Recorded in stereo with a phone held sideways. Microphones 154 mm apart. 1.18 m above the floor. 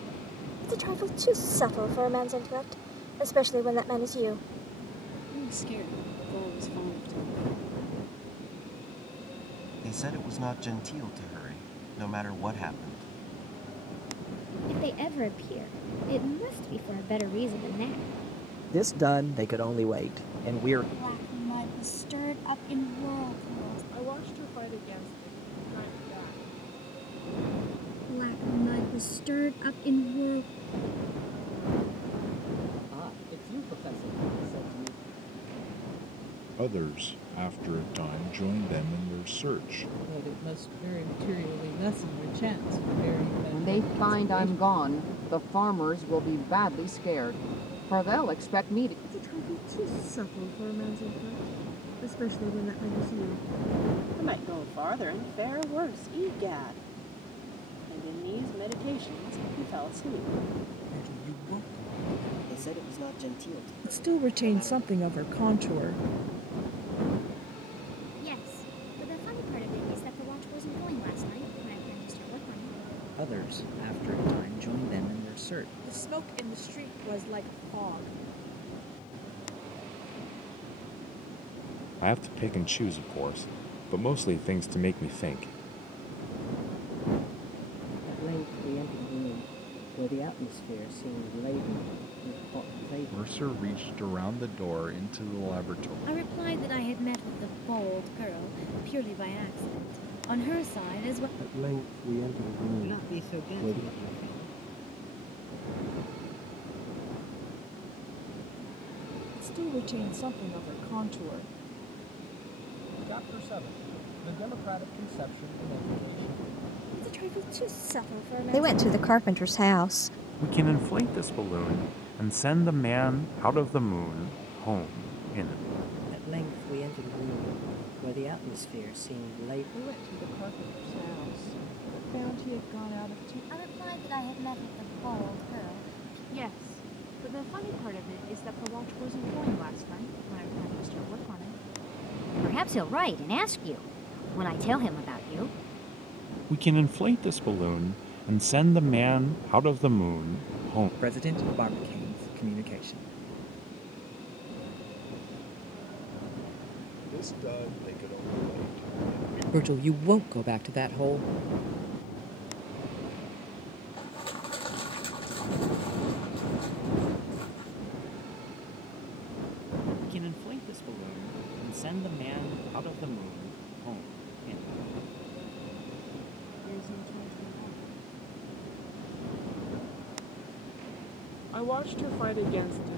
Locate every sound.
0.6 s a woman speaking: 25° right (ahead or behind)
5.3 s a woman speaking: 60° left (ahead or behind)
9.8 s a man speaking: 5° right (ahead or behind)
14.7 s a woman speaking: 60° left (ahead or behind)
18.7 s a man speaking: 20° right (ahead or behind)
20.9 s a woman speaking: 45° left (ahead or behind)
23.9 s a woman speaking: 40° left (ahead or behind)
28.1 s a woman speaking: 65° left (ahead or behind)
32.9 s a man speaking: 35° right (ahead or behind)
36.6 s a man speaking: 55° right (ahead or behind)
40.0 s a woman speaking: 75° right (ahead or behind)
43.5 s a woman speaking: 30° left (ahead or behind)
49.0 s a woman speaking: 20° left (ahead or behind)
54.2 s a woman speaking: 30° right (ahead or behind)
60.9 s a woman speaking: 75° left (ahead or behind)
62.5 s a man speaking: 50° left (ahead or behind)
63.8 s a woman speaking: 75° right (ahead or behind)
68.2 s a woman speaking: 75° left (ahead or behind)
73.2 s a man speaking: 75° right (ahead or behind)
75.8 s a woman speaking: 70° right (ahead or behind)
82.0 s a man speaking: 55° left (ahead or behind)
88.1 s a man speaking: 60° left (ahead or behind)
93.1 s a man speaking: 10° right (ahead or behind)
96.1 s a woman speaking: 70° left (ahead or behind)
101.4 s a man speaking: 40° right (ahead or behind)
102.8 s a man speaking: 50° left (ahead or behind)
109.3 s a woman speaking: 35° right (ahead or behind)
113.1 s a man speaking: 35° right (ahead or behind)
117.0 s a woman speaking: 70° right (ahead or behind)
118.5 s a woman speaking: 20° left (ahead or behind)
120.4 s a man speaking: 15° left (ahead or behind)
126.1 s a man speaking: 55° right (ahead or behind)
129.7 s a woman speaking: 30° left (ahead or behind)
133.5 s a woman speaking: 25° left (ahead or behind)
136.3 s a woman speaking: 10° right (ahead or behind)
142.4 s a woman speaking: 10° left (ahead or behind)
146.5 s a man speaking: 45° right (ahead or behind)
151.0 s a man speaking: 75° right (ahead or behind)
157.1 s a man speaking: 80° left
159.5 s a woman speaking: 65° right (ahead or behind)
163.9 s crushing: 35° left (ahead or behind)
170.0 s a man speaking: 55° right (ahead or behind)
176.7 s a woman speaking: 60° left (ahead or behind)
181.5 s a woman speaking: 35° left (ahead or behind)